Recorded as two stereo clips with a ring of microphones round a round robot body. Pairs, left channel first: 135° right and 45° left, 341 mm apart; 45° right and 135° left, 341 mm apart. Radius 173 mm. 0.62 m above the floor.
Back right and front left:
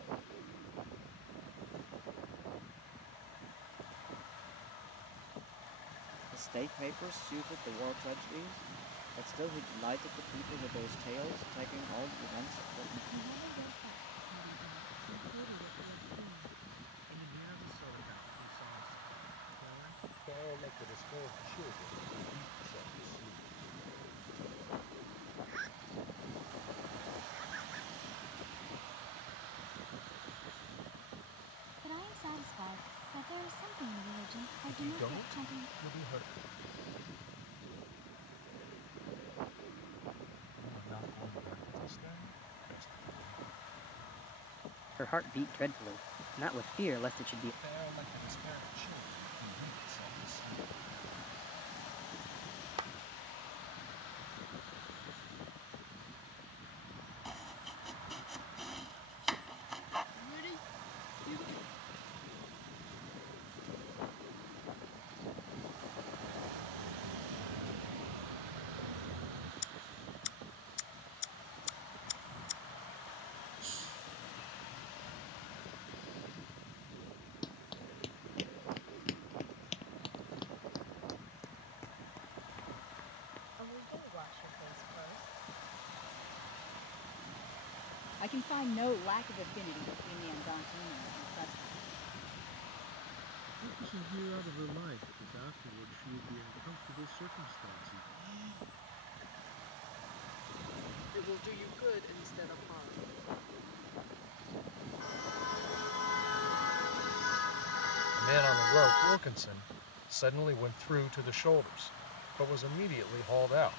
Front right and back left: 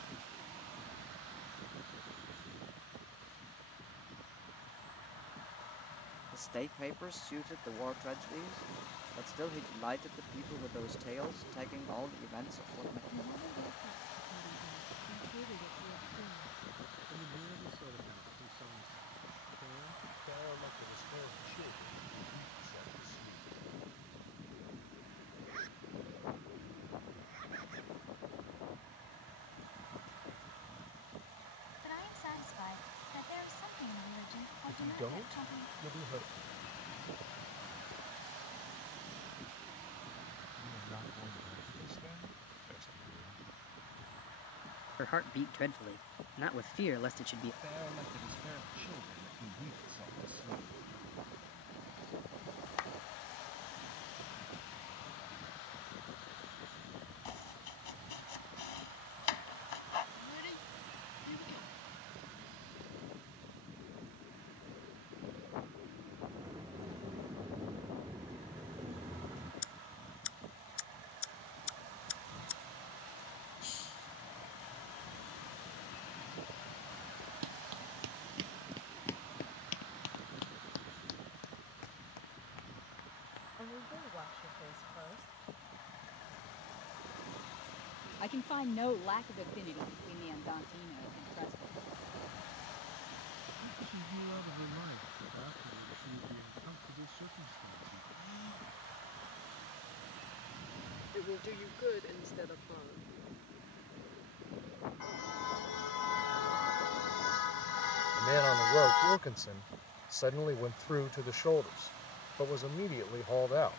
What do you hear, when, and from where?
6.3 s a man speaking: 45° left
13.1 s a woman speaking: 5° left
17.1 s a man speaking: 60° left
20.3 s a man speaking: 70° right
25.5 s a zipper: 105° left
31.8 s a woman speaking: 30° right
34.7 s a man speaking: 150° right
40.6 s a man speaking: 135° right
45.0 s a man speaking: 55° right
47.6 s a man speaking: 50° left
52.8 s a clap: 30° right
57.2 s chopping: 45° right
60.1 s a child speaking: 75° right
66.2 s a sliding door: 55° left
69.6 s ticking: 100° right
73.6 s a hiss: 10° right
77.4 s running footsteps: 150° left; by 83.5 s 50° right
83.6 s a woman speaking: 45° left
88.2 s a woman speaking: 95° right
93.6 s a man speaking: 100° left
98.1 s a gasp: straight ahead
101.1 s a woman speaking: 105° right
105.0 s a car horn: 85° right
108.2 s a man speaking: 125° right